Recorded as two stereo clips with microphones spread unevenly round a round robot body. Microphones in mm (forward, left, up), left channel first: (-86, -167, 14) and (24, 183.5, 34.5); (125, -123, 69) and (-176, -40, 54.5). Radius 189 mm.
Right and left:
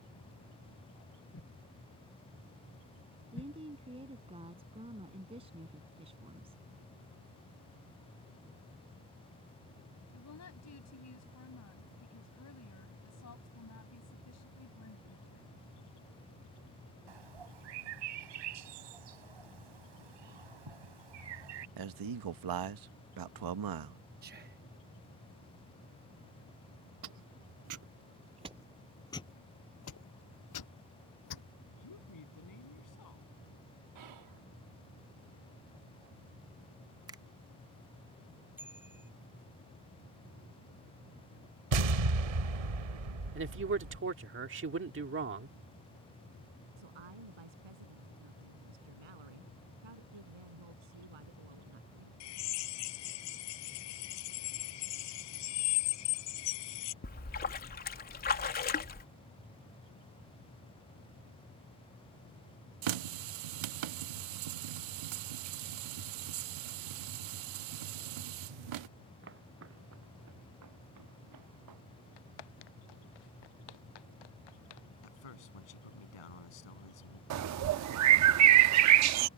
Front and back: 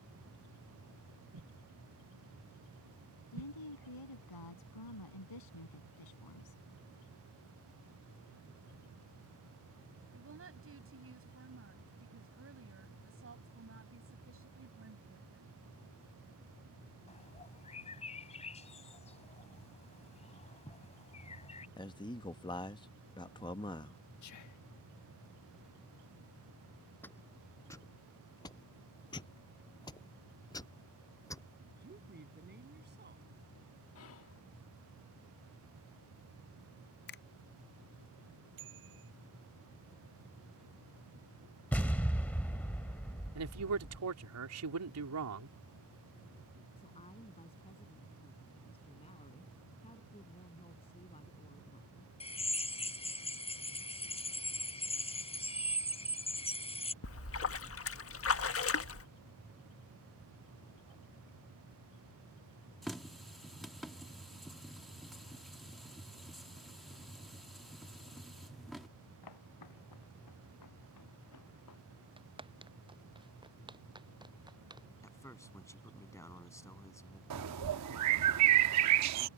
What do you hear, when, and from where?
1.3 s a whoosh: 165° right
3.3 s a woman speaking: straight ahead
10.1 s a woman speaking: 150° right
17.1 s a bird: 55° left
21.8 s a man speaking: 60° left
24.2 s whispering: 10° left
27.0 s footsteps: 65° left; by 31.4 s 90° right
31.8 s a woman speaking: 140° right
34.0 s whispering: 30° left
37.1 s a finger snap: straight ahead
38.6 s a bicycle bell: 155° left
41.7 s an explosion: 70° left
43.4 s a man speaking: 130° left
46.8 s a woman speaking: 60° left
52.2 s a drill: 85° right
57.0 s a splash: 50° right
62.8 s a running tap: 75° left
69.2 s footsteps: 15° left; by 71.8 s 35° left
72.2 s footsteps: 125° right; by 74.9 s 120° right
75.0 s a man speaking: 95° right
77.3 s a bird: 120° left